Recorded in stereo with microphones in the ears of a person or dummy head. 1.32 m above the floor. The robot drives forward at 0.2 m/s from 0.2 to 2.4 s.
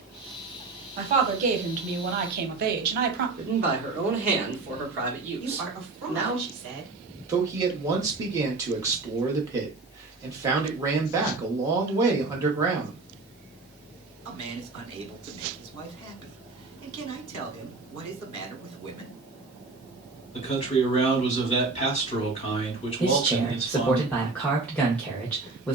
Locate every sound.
1.0 s a woman speaking: 35° right (ahead or behind), 0.8 m; by 3.3 s 50° right (ahead or behind), 0.6 m
3.4 s a man speaking: 50° right (ahead or behind), 1.0 m
5.4 s a woman speaking: 60° right (ahead or behind), 1.7 m
7.3 s a man speaking: 20° right (ahead or behind), 0.6 m
14.2 s a man speaking: 75° right (ahead or behind), 1.1 m
20.3 s a man speaking: 30° left (ahead or behind), 0.8 m
23.0 s a man speaking: 5° left (ahead or behind), 0.5 m